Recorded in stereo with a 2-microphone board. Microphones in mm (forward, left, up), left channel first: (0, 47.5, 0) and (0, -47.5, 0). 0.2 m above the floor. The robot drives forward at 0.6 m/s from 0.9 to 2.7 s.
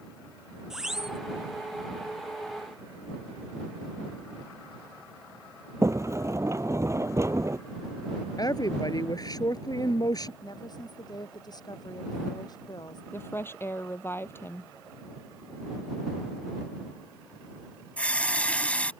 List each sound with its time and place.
0.7 s a siren: 5° right (ahead or behind)
5.8 s a sliding door: 30° right (ahead or behind)
8.4 s a woman speaking: 45° left (ahead or behind)
10.4 s a woman speaking: 45° left (ahead or behind)
13.1 s a woman speaking: 25° left (ahead or behind)
18.0 s a running tap: 15° left (ahead or behind)